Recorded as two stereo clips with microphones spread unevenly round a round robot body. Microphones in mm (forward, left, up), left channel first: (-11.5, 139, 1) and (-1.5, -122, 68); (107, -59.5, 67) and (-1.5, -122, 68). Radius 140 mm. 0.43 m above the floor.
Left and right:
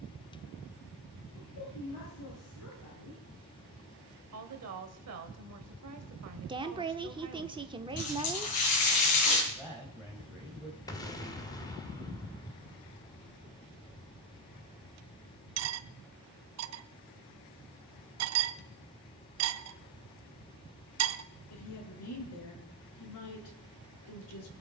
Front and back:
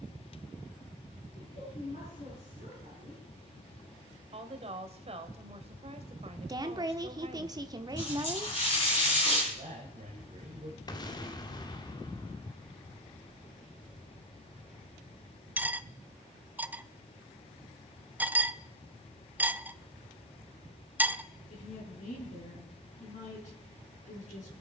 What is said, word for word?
All the dolls felt and were surprised to find Dan Braley, he thinks he can raise Melly. That Grand Prix would if he had the lead there, he might. It was just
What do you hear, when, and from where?
1.3 s a woman speaking: 85° left, 7.5 m
4.3 s a woman speaking: 120° right, 2 m
6.5 s a woman speaking: 170° right, 1.0 m
8.0 s a running tap: 90° left, 5.5 m
9.5 s a man speaking: straight behind, 2.5 m
10.9 s an explosion: 50° left, 1.5 m
15.6 s cutlery clinking: 75° right, 0.7 m
21.5 s a woman speaking: 65° left, 5 m